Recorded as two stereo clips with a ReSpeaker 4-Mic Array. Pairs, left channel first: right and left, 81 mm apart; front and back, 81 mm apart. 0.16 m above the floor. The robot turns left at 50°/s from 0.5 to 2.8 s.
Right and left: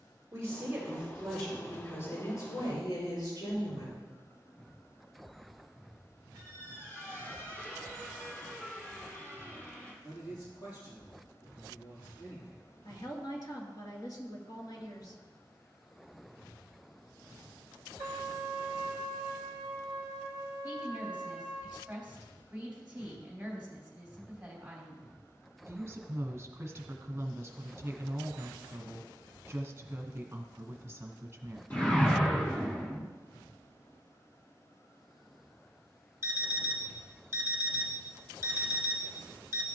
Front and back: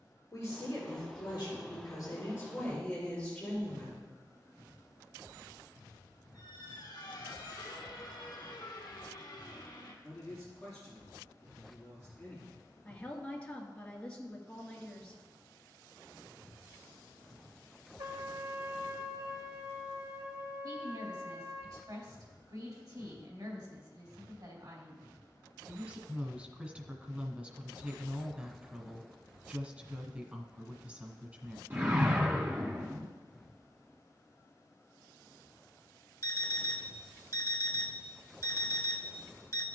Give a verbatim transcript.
We see it with pleasure because in its way it is genuine. But it is questionable if he lost anything. I held my tongue, but I listened with all my ears. Peak and nervousness expressed greed, fatigue, and nervousness in his sympathetic island. Do you suppose Christopher Columbus would have taken all that trouble just to go to the opera with the Selfridge Merritt?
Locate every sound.
0.3 s a woman speaking: 45° left, 4 m; by 4.0 s 70° right, 4 m
6.3 s a squeak: 30° right, 1.9 m
10.0 s a man speaking: 85° right, 4 m
12.8 s a woman speaking: 75° right, 1.9 m
18.0 s a trumpet: straight behind, 3 m
20.6 s a woman speaking: 165° left, 3.5 m
25.7 s a woman speaking: 120° left, 1.2 m
31.7 s a whoosh: 150° right, 1.8 m
36.2 s an alarm clock: 45° left, 0.7 m